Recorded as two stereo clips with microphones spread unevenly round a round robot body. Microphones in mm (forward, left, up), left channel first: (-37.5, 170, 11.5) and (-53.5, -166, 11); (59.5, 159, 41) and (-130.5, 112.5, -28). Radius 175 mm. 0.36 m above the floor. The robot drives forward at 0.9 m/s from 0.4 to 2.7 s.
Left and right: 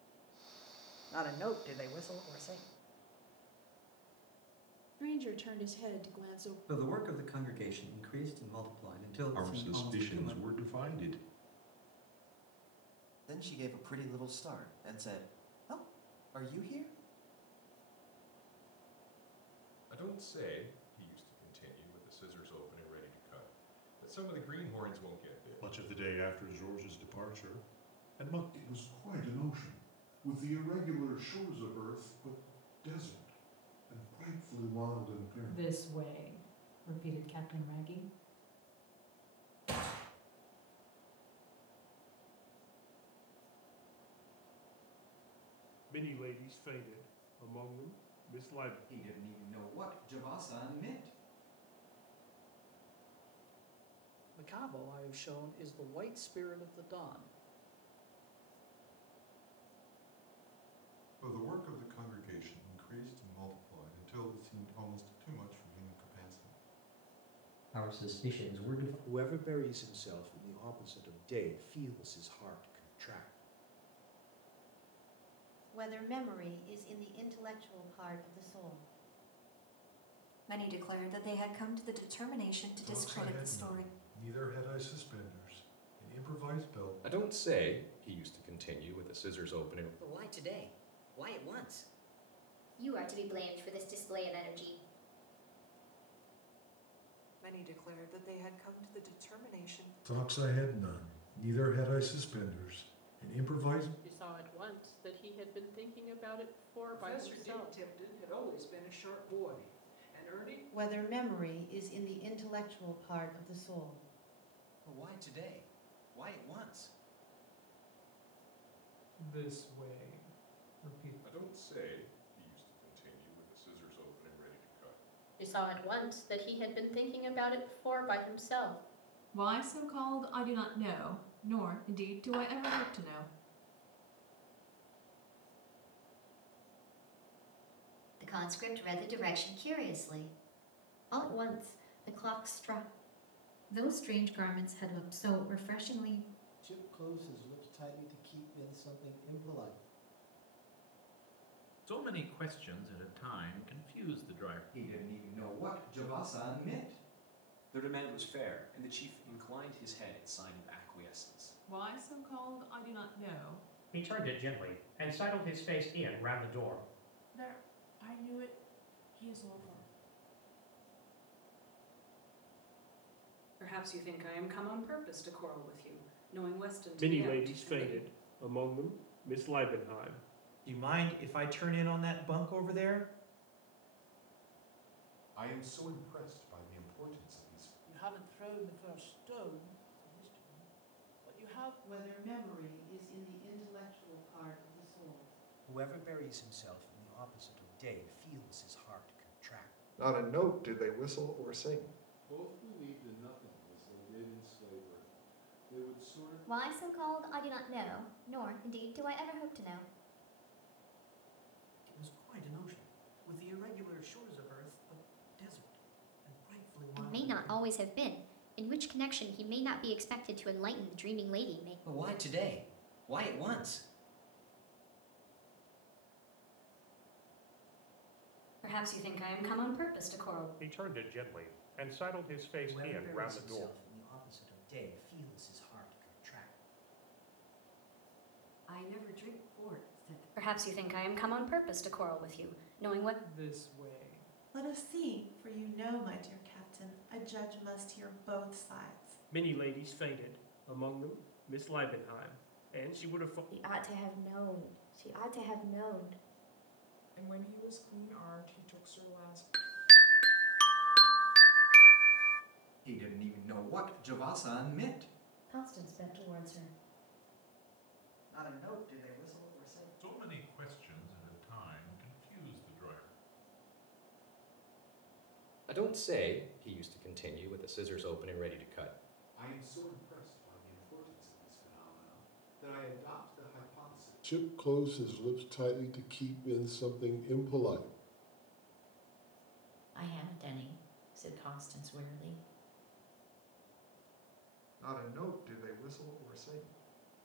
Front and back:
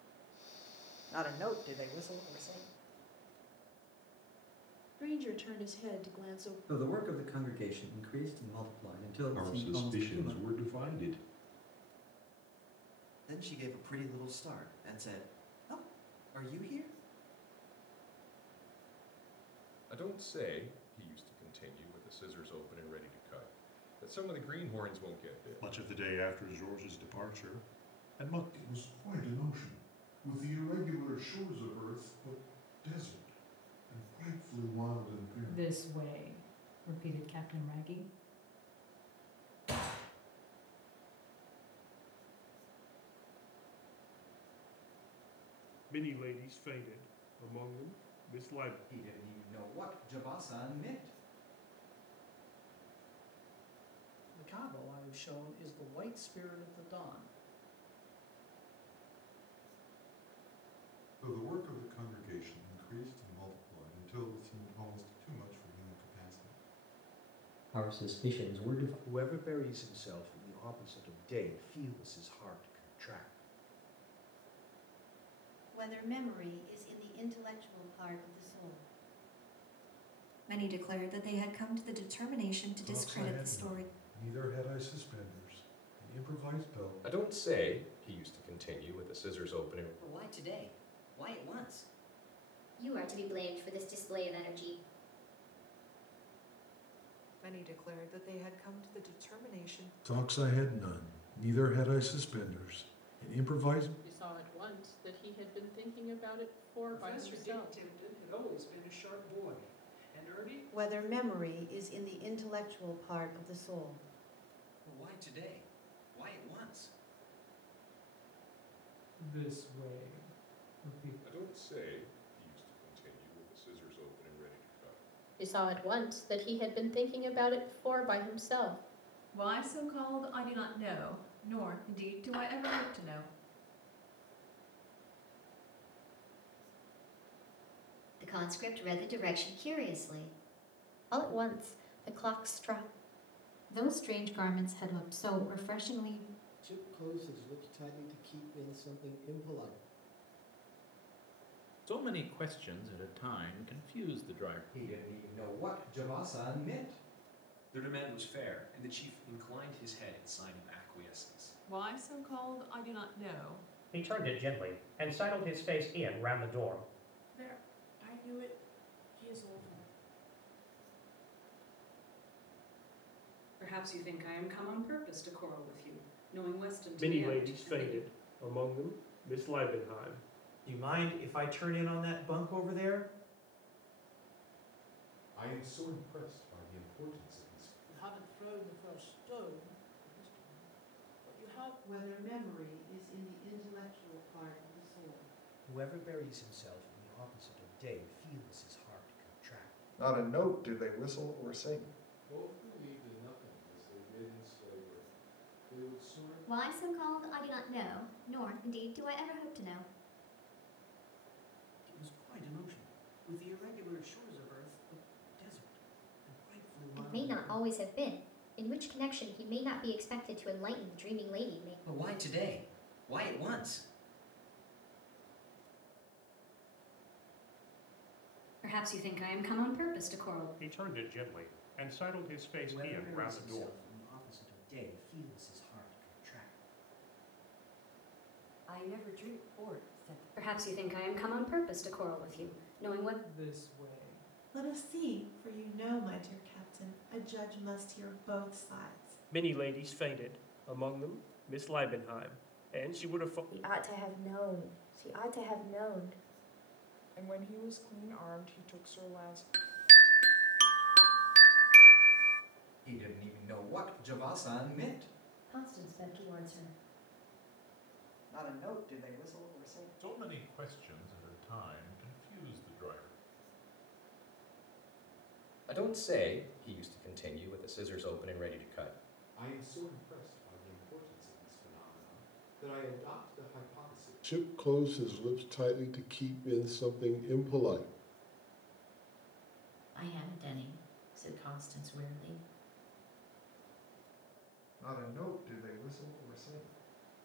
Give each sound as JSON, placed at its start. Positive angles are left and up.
{"t": 1.1, "sound": "a man speaking", "azimuth_deg": 155, "distance_m": 0.9}
{"t": 5.0, "sound": "a woman speaking", "azimuth_deg": -140, "distance_m": 1.2}
{"t": 6.7, "sound": "a man speaking", "azimuth_deg": -150, "distance_m": 3.0}
{"t": 9.3, "sound": "a man speaking", "azimuth_deg": -145, "distance_m": 2.0}
{"t": 13.3, "sound": "a man speaking", "azimuth_deg": -170, "distance_m": 1.8}
{"t": 19.9, "sound": "a man speaking", "azimuth_deg": 110, "distance_m": 2.0}
{"t": 25.6, "sound": "a man speaking", "azimuth_deg": 70, "distance_m": 1.0}
{"t": 28.5, "sound": "a man speaking", "azimuth_deg": -170, "distance_m": 4.5}
{"t": 35.4, "sound": "a woman speaking", "azimuth_deg": 160, "distance_m": 3.0}
{"t": 39.7, "sound": "a gunshot", "azimuth_deg": -170, "distance_m": 5.0}
{"t": 45.9, "sound": "a man speaking", "azimuth_deg": 25, "distance_m": 0.9}
{"t": 48.9, "sound": "a man speaking", "azimuth_deg": -140, "distance_m": 5.0}
{"t": 54.3, "sound": "a man speaking", "azimuth_deg": -55, "distance_m": 1.0}
{"t": 61.2, "sound": "a man speaking", "azimuth_deg": -145, "distance_m": 3.5}
{"t": 67.7, "sound": "a man speaking", "azimuth_deg": 140, "distance_m": 2.0}
{"t": 69.0, "sound": "a man speaking", "azimuth_deg": -125, "distance_m": 0.8}
{"t": 75.7, "sound": "a woman speaking", "azimuth_deg": 180, "distance_m": 2.0}
{"t": 80.5, "sound": "a woman speaking", "azimuth_deg": 165, "distance_m": 2.0}
{"t": 82.8, "sound": "a man speaking", "azimuth_deg": -145, "distance_m": 3.5}
{"t": 87.0, "sound": "a man speaking", "azimuth_deg": -125, "distance_m": 1.2}
{"t": 90.0, "sound": "a man speaking", "azimuth_deg": -55, "distance_m": 1.2}
{"t": 92.8, "sound": "a woman speaking", "azimuth_deg": -175, "distance_m": 5.5}
{"t": 97.4, "sound": "a woman speaking", "azimuth_deg": 165, "distance_m": 1.5}
{"t": 100.0, "sound": "a man speaking", "azimuth_deg": 80, "distance_m": 1.1}
{"t": 104.0, "sound": "a woman speaking", "azimuth_deg": -175, "distance_m": 1.3}
{"t": 106.9, "sound": "a woman speaking", "azimuth_deg": 170, "distance_m": 4.5}
{"t": 110.7, "sound": "a woman speaking", "azimuth_deg": 145, "distance_m": 1.9}
{"t": 114.8, "sound": "a man speaking", "azimuth_deg": -170, "distance_m": 2.5}
{"t": 119.2, "sound": "a woman speaking", "azimuth_deg": -150, "distance_m": 4.0}
{"t": 121.2, "sound": "a man speaking", "azimuth_deg": -175, "distance_m": 4.0}
{"t": 125.4, "sound": "a woman speaking", "azimuth_deg": 140, "distance_m": 1.8}
{"t": 129.3, "sound": "a woman speaking", "azimuth_deg": -130, "distance_m": 3.5}
{"t": 132.3, "sound": "dishes clattering", "azimuth_deg": -130, "distance_m": 3.0}
{"t": 138.2, "sound": "a woman speaking", "azimuth_deg": -150, "distance_m": 3.0}
{"t": 141.1, "sound": "a woman speaking", "azimuth_deg": 130, "distance_m": 1.9}
{"t": 143.7, "sound": "a woman speaking", "azimuth_deg": 100, "distance_m": 1.4}
{"t": 146.6, "sound": "a man speaking", "azimuth_deg": 170, "distance_m": 3.5}
{"t": 151.9, "sound": "a man speaking", "azimuth_deg": 100, "distance_m": 1.5}
{"t": 154.7, "sound": "a man speaking", "azimuth_deg": -145, "distance_m": 4.5}
{"t": 157.7, "sound": "a man speaking", "azimuth_deg": -170, "distance_m": 3.0}
{"t": 161.7, "sound": "a woman speaking", "azimuth_deg": 120, "distance_m": 2.5}
{"t": 163.9, "sound": "a man speaking", "azimuth_deg": 135, "distance_m": 1.9}
{"t": 167.3, "sound": "a woman speaking", "azimuth_deg": 175, "distance_m": 5.0}
{"t": 173.6, "sound": "a woman speaking", "azimuth_deg": 180, "distance_m": 5.0}
{"t": 177.0, "sound": "a man speaking", "azimuth_deg": -120, "distance_m": 1.0}
{"t": 180.7, "sound": "a man speaking", "azimuth_deg": -130, "distance_m": 1.3}
{"t": 185.4, "sound": "a man speaking", "azimuth_deg": -115, "distance_m": 1.9}
{"t": 187.9, "sound": "a woman speaking", "azimuth_deg": -145, "distance_m": 1.8}
{"t": 191.8, "sound": "a woman speaking", "azimuth_deg": -165, "distance_m": 4.5}
{"t": 195.7, "sound": "a man speaking", "azimuth_deg": -90, "distance_m": 1.4}
{"t": 200.0, "sound": "a man speaking", "azimuth_deg": -70, "distance_m": 1.2}
{"t": 202.3, "sound": "a man speaking", "azimuth_deg": -175, "distance_m": 4.0}
{"t": 206.5, "sound": "a woman speaking", "azimuth_deg": -25, "distance_m": 1.2}
{"t": 211.9, "sound": "a man speaking", "azimuth_deg": -140, "distance_m": 3.0}
{"t": 217.0, "sound": "a woman speaking", "azimuth_deg": -85, "distance_m": 1.0}
{"t": 221.8, "sound": "a man speaking", "azimuth_deg": -165, "distance_m": 2.5}
{"t": 228.6, "sound": "a woman speaking", "azimuth_deg": 160, "distance_m": 2.5}
{"t": 230.6, "sound": "a man speaking", "azimuth_deg": -20, "distance_m": 0.8}
{"t": 232.7, "sound": "a man speaking", "azimuth_deg": -135, "distance_m": 2.5}
{"t": 238.7, "sound": "a woman speaking", "azimuth_deg": 130, "distance_m": 2.5}
{"t": 240.4, "sound": "a woman speaking", "azimuth_deg": -100, "distance_m": 1.5}
{"t": 243.2, "sound": "a woman speaking", "azimuth_deg": -130, "distance_m": 1.7}
{"t": 244.5, "sound": "a woman speaking", "azimuth_deg": -155, "distance_m": 3.0}
{"t": 249.3, "sound": "a man speaking", "azimuth_deg": 130, "distance_m": 1.2}
{"t": 253.5, "sound": "a woman speaking", "azimuth_deg": 120, "distance_m": 1.3}
{"t": 257.2, "sound": "a woman speaking", "azimuth_deg": 120, "distance_m": 1.2}
{"t": 259.5, "sound": "a chime", "azimuth_deg": 175, "distance_m": 0.6}
{"t": 262.9, "sound": "a man speaking", "azimuth_deg": -140, "distance_m": 3.5}
{"t": 265.5, "sound": "a woman speaking", "azimuth_deg": -150, "distance_m": 1.9}
{"t": 268.3, "sound": "a man speaking", "azimuth_deg": 135, "distance_m": 3.0}
{"t": 270.0, "sound": "a man speaking", "azimuth_deg": 135, "distance_m": 3.0}
{"t": 275.7, "sound": "a man speaking", "azimuth_deg": -90, "distance_m": 1.4}
{"t": 279.4, "sound": "a man speaking", "azimuth_deg": 155, "distance_m": 3.5}
{"t": 284.2, "sound": "a man speaking", "azimuth_deg": 150, "distance_m": 1.3}
{"t": 289.9, "sound": "a woman speaking", "azimuth_deg": -160, "distance_m": 1.6}
{"t": 294.8, "sound": "a man speaking", "azimuth_deg": -95, "distance_m": 1.9}